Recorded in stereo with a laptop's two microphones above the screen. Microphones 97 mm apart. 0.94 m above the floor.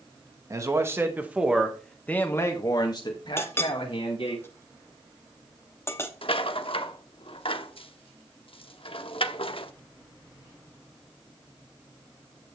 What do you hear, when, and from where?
0.5 s a man speaking: 35° right (ahead or behind), 1.5 m; by 4.4 s 65° left (ahead or behind), 2.0 m
3.4 s a clink: 25° left (ahead or behind), 0.8 m
6.2 s a rattle: 70° left (ahead or behind), 0.8 m